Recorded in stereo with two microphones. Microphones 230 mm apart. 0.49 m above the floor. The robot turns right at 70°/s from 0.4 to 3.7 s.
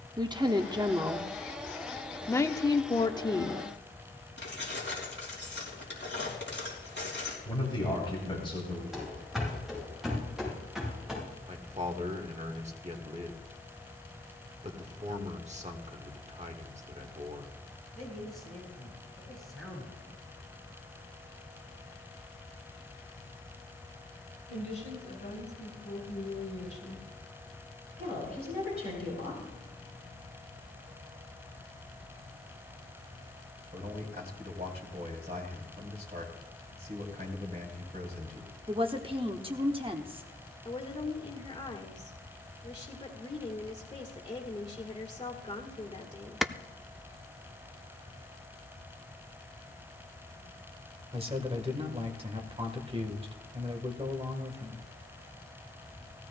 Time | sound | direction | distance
0.2 | a woman speaking | 20° right (ahead or behind) | 0.7 m
4.4 | keys jangling | 50° left (ahead or behind) | 4.5 m
7.5 | a man speaking | 25° left (ahead or behind) | 3.5 m
8.9 | running footsteps | centre (ahead or behind) | 8 m
11.5 | a man speaking | 30° right (ahead or behind) | 1.4 m
17.9 | a man speaking | centre (ahead or behind) | 7.5 m
24.5 | a woman speaking | 30° left (ahead or behind) | 7 m
28.0 | a woman speaking | 30° right (ahead or behind) | 5.5 m
33.7 | a man speaking | 40° right (ahead or behind) | 2 m
38.7 | a woman speaking | 25° right (ahead or behind) | 0.9 m
40.6 | a woman speaking | 20° left (ahead or behind) | 1.6 m
46.4 | a clap | centre (ahead or behind) | 0.5 m
51.1 | a man speaking | 25° right (ahead or behind) | 1.6 m